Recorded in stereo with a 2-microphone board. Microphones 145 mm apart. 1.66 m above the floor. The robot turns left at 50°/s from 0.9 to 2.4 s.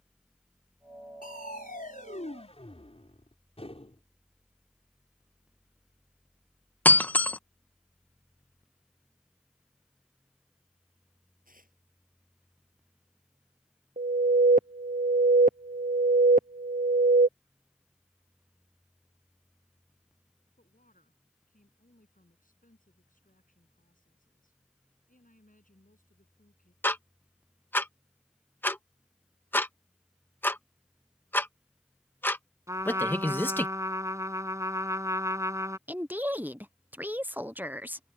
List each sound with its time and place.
1.2 s crushing: 105° left; by 4.0 s 45° left
6.8 s breaking glass: 10° left (ahead or behind)
11.4 s tearing paper: 70° right (ahead or behind)
14.0 s an alarm: 75° right (ahead or behind)
20.6 s a woman speaking: 70° left (ahead or behind)
26.8 s ticking: 15° left (ahead or behind)
32.7 s a trumpet: 20° right (ahead or behind)
35.9 s a woman speaking: 10° right (ahead or behind)